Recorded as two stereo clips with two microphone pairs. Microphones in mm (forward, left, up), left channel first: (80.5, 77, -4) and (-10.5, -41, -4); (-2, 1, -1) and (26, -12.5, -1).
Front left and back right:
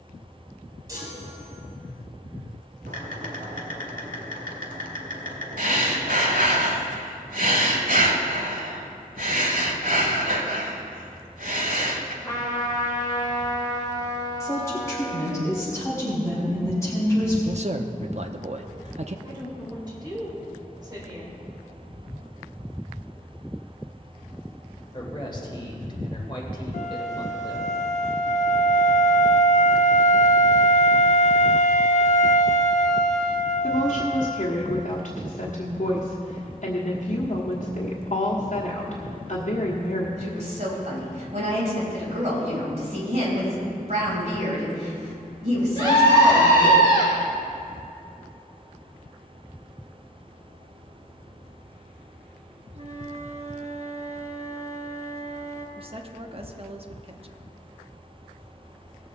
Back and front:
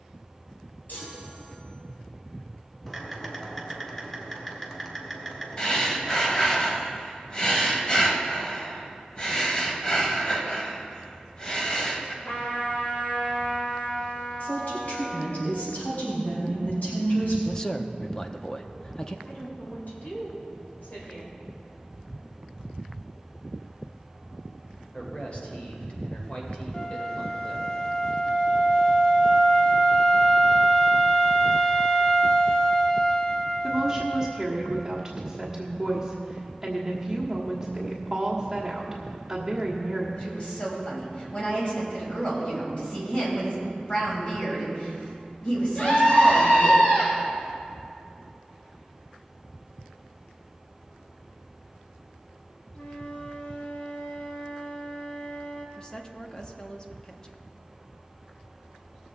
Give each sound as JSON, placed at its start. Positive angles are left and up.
{"t": 0.9, "sound": "a chime", "azimuth_deg": 165, "distance_m": 3.0}
{"t": 2.9, "sound": "typing on a keyboard", "azimuth_deg": -130, "distance_m": 1.6}
{"t": 5.6, "sound": "breathing", "azimuth_deg": -145, "distance_m": 1.3}
{"t": 12.2, "sound": "a trumpet", "azimuth_deg": 120, "distance_m": 4.5}
{"t": 14.4, "sound": "a woman speaking", "azimuth_deg": 120, "distance_m": 4.5}
{"t": 17.4, "sound": "a man speaking", "azimuth_deg": -145, "distance_m": 0.7}
{"t": 19.2, "sound": "a woman speaking", "azimuth_deg": 175, "distance_m": 3.5}
{"t": 24.9, "sound": "a man speaking", "azimuth_deg": 110, "distance_m": 2.5}
{"t": 26.7, "sound": "a flute", "azimuth_deg": 85, "distance_m": 0.8}
{"t": 33.6, "sound": "a woman speaking", "azimuth_deg": 50, "distance_m": 1.4}
{"t": 40.2, "sound": "a woman speaking", "azimuth_deg": -170, "distance_m": 4.0}
{"t": 45.8, "sound": "a scream", "azimuth_deg": 115, "distance_m": 4.0}
{"t": 52.7, "sound": "a flute", "azimuth_deg": -165, "distance_m": 1.0}
{"t": 55.8, "sound": "a woman speaking", "azimuth_deg": -150, "distance_m": 0.9}